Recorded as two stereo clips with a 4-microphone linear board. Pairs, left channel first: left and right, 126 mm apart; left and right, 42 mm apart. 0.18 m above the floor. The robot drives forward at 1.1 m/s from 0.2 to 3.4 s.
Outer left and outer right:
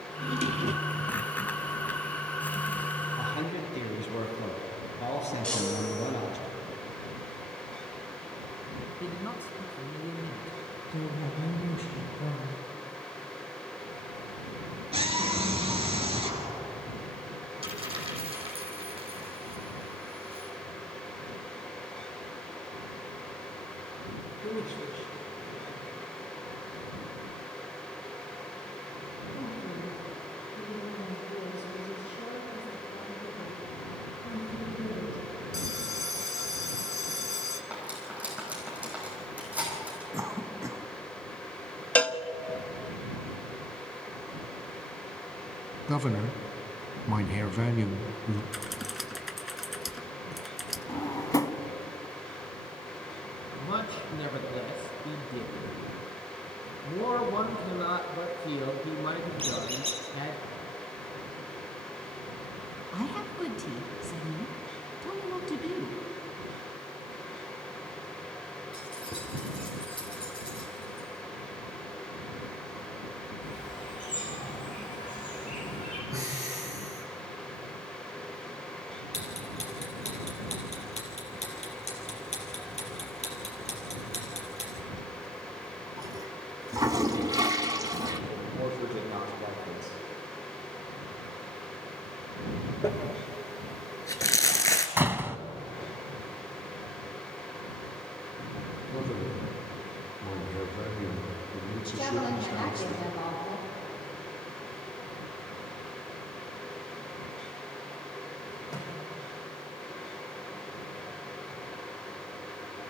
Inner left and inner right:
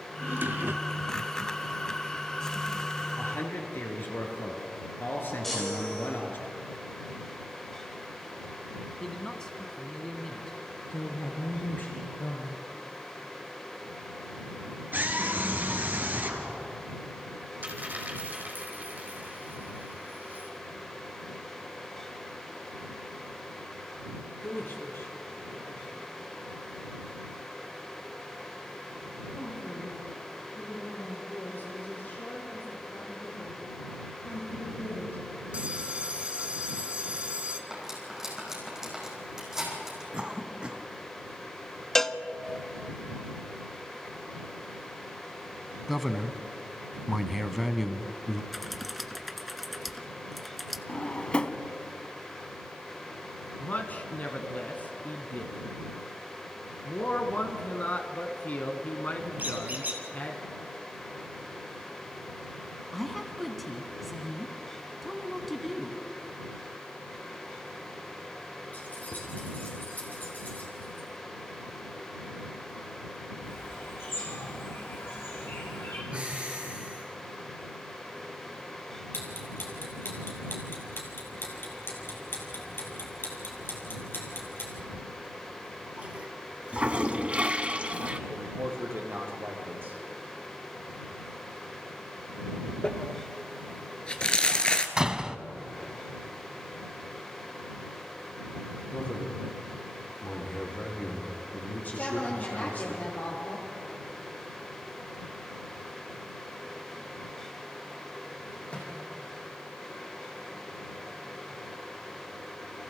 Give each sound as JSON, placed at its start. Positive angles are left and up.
{"t": 0.2, "sound": "a drawer", "side_deg": -50, "distance_m": 1.0}
{"t": 3.1, "sound": "a man speaking", "side_deg": 60, "distance_m": 3.5}
{"t": 5.4, "sound": "a chime", "side_deg": 10, "distance_m": 9.0}
{"t": 9.0, "sound": "a man speaking", "side_deg": 15, "distance_m": 1.4}
{"t": 10.9, "sound": "a woman speaking", "side_deg": 55, "distance_m": 2.5}
{"t": 14.9, "sound": "a scream", "side_deg": -50, "distance_m": 3.5}
{"t": 17.6, "sound": "a dropped coin", "side_deg": -50, "distance_m": 3.5}
{"t": 24.4, "sound": "a woman speaking", "side_deg": 75, "distance_m": 4.5}
{"t": 29.3, "sound": "a woman speaking", "side_deg": 60, "distance_m": 8.5}
{"t": 35.5, "sound": "a bell", "side_deg": -30, "distance_m": 1.1}
{"t": 37.7, "sound": "cutlery clinking", "side_deg": -10, "distance_m": 6.5}
{"t": 40.1, "sound": "a cough", "side_deg": -25, "distance_m": 1.2}
{"t": 42.0, "sound": "a cowbell", "side_deg": 10, "distance_m": 0.5}
{"t": 45.9, "sound": "a man speaking", "side_deg": 0, "distance_m": 1.0}
{"t": 48.5, "sound": "typing on a keyboard", "side_deg": 0, "distance_m": 0.8}
{"t": 50.9, "sound": "a drawer", "side_deg": 25, "distance_m": 0.8}
{"t": 53.6, "sound": "a man speaking", "side_deg": 45, "distance_m": 1.8}
{"t": 59.4, "sound": "a squeak", "side_deg": -50, "distance_m": 2.5}
{"t": 62.9, "sound": "a woman speaking", "side_deg": 0, "distance_m": 1.7}
{"t": 68.7, "sound": "keys jangling", "side_deg": 45, "distance_m": 6.0}
{"t": 73.4, "sound": "a bird", "side_deg": 85, "distance_m": 5.5}
{"t": 76.1, "sound": "breathing", "side_deg": -30, "distance_m": 5.0}
{"t": 79.1, "sound": "ticking", "side_deg": 60, "distance_m": 4.0}
{"t": 84.8, "sound": "a toilet flushing", "side_deg": -30, "distance_m": 1.1}
{"t": 88.3, "sound": "a man speaking", "side_deg": -75, "distance_m": 5.0}
{"t": 92.8, "sound": "crumpling", "side_deg": 25, "distance_m": 1.6}
{"t": 95.0, "sound": "a door slam", "side_deg": -20, "distance_m": 0.7}
{"t": 98.9, "sound": "a man speaking", "side_deg": 45, "distance_m": 6.5}
{"t": 101.9, "sound": "a woman speaking", "side_deg": 45, "distance_m": 5.5}
{"t": 108.7, "sound": "a microwave", "side_deg": 30, "distance_m": 6.5}